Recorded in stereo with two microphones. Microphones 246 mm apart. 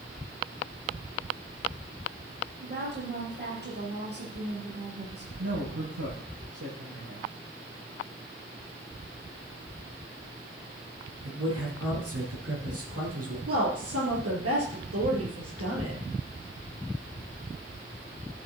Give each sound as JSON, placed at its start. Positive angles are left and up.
{"t": 2.6, "sound": "a woman speaking", "side_deg": -45, "distance_m": 4.5}
{"t": 5.4, "sound": "a woman speaking", "side_deg": -75, "distance_m": 6.0}
{"t": 11.2, "sound": "a man speaking", "side_deg": -70, "distance_m": 4.0}
{"t": 13.5, "sound": "a woman speaking", "side_deg": -70, "distance_m": 5.0}